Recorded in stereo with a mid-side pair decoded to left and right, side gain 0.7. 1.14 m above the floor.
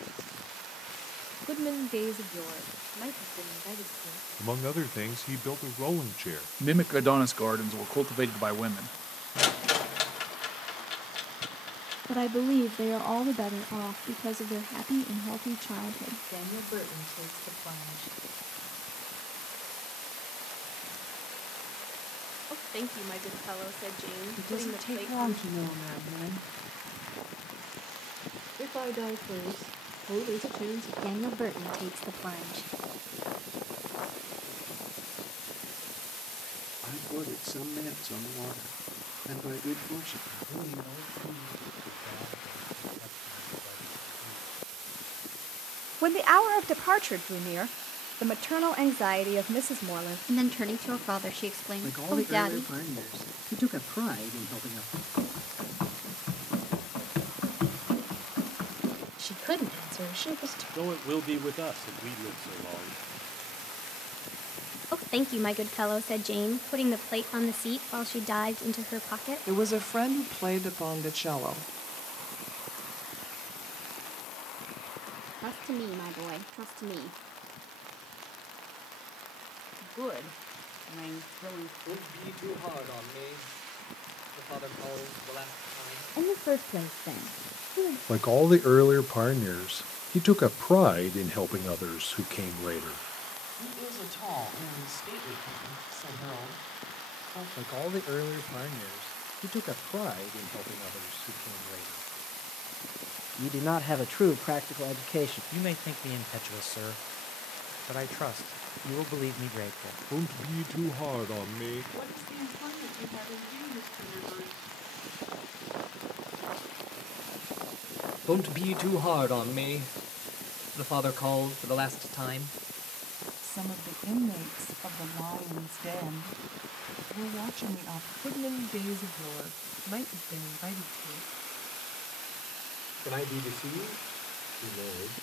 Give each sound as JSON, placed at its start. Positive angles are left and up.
{"t": 1.5, "sound": "a woman speaking", "azimuth_deg": -45, "distance_m": 0.7}
{"t": 4.4, "sound": "a man speaking", "azimuth_deg": 15, "distance_m": 0.7}
{"t": 6.6, "sound": "a man speaking", "azimuth_deg": -15, "distance_m": 0.7}
{"t": 9.3, "sound": "a rattle", "azimuth_deg": 45, "distance_m": 1.0}
{"t": 12.1, "sound": "a woman speaking", "azimuth_deg": -5, "distance_m": 0.9}
{"t": 16.3, "sound": "a woman speaking", "azimuth_deg": 65, "distance_m": 3.5}
{"t": 22.5, "sound": "a woman speaking", "azimuth_deg": -10, "distance_m": 1.5}
{"t": 24.4, "sound": "a woman speaking", "azimuth_deg": 40, "distance_m": 2.5}
{"t": 28.6, "sound": "a woman speaking", "azimuth_deg": -20, "distance_m": 1.3}
{"t": 31.0, "sound": "a woman speaking", "azimuth_deg": -15, "distance_m": 1.2}
{"t": 36.8, "sound": "a man speaking", "azimuth_deg": 10, "distance_m": 2.0}
{"t": 40.3, "sound": "a man speaking", "azimuth_deg": 70, "distance_m": 4.0}
{"t": 46.0, "sound": "a woman speaking", "azimuth_deg": -50, "distance_m": 0.8}
{"t": 50.3, "sound": "a woman speaking", "azimuth_deg": 0, "distance_m": 1.3}
{"t": 51.8, "sound": "a man speaking", "azimuth_deg": 5, "distance_m": 3.0}
{"t": 54.9, "sound": "running footsteps", "azimuth_deg": 70, "distance_m": 4.5}
{"t": 59.2, "sound": "a woman speaking", "azimuth_deg": -35, "distance_m": 1.1}
{"t": 60.8, "sound": "a man speaking", "azimuth_deg": -30, "distance_m": 0.9}
{"t": 64.9, "sound": "a woman speaking", "azimuth_deg": 20, "distance_m": 1.2}
{"t": 69.5, "sound": "a woman speaking", "azimuth_deg": -10, "distance_m": 1.3}
{"t": 75.4, "sound": "a woman speaking", "azimuth_deg": -60, "distance_m": 0.7}
{"t": 79.8, "sound": "a woman speaking", "azimuth_deg": 10, "distance_m": 1.4}
{"t": 81.8, "sound": "a man speaking", "azimuth_deg": 60, "distance_m": 3.5}
{"t": 86.2, "sound": "a woman speaking", "azimuth_deg": 55, "distance_m": 0.6}
{"t": 88.1, "sound": "a man speaking", "azimuth_deg": 25, "distance_m": 0.8}
{"t": 93.6, "sound": "a woman speaking", "azimuth_deg": 25, "distance_m": 3.0}
{"t": 97.6, "sound": "a man speaking", "azimuth_deg": 35, "distance_m": 1.3}
{"t": 103.4, "sound": "a man speaking", "azimuth_deg": 25, "distance_m": 0.6}
{"t": 105.5, "sound": "a man speaking", "azimuth_deg": 65, "distance_m": 0.6}
{"t": 110.1, "sound": "a man speaking", "azimuth_deg": 5, "distance_m": 0.6}
{"t": 111.9, "sound": "a woman speaking", "azimuth_deg": 65, "distance_m": 4.0}
{"t": 118.3, "sound": "a man speaking", "azimuth_deg": 50, "distance_m": 1.4}
{"t": 123.4, "sound": "a woman speaking", "azimuth_deg": -25, "distance_m": 1.4}
{"t": 128.2, "sound": "a woman speaking", "azimuth_deg": 0, "distance_m": 2.0}
{"t": 133.1, "sound": "a man speaking", "azimuth_deg": 45, "distance_m": 3.0}